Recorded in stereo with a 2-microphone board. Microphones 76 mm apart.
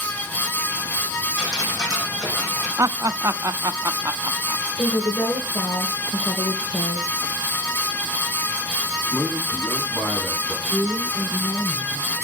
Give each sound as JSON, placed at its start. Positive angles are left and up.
{"t": 1.4, "sound": "dripping", "side_deg": 55, "distance_m": 8.0}
{"t": 2.8, "sound": "laughter", "side_deg": -45, "distance_m": 0.7}
{"t": 4.8, "sound": "a woman speaking", "side_deg": 65, "distance_m": 2.5}
{"t": 9.1, "sound": "a man speaking", "side_deg": 50, "distance_m": 7.5}
{"t": 10.7, "sound": "a woman speaking", "side_deg": 35, "distance_m": 6.0}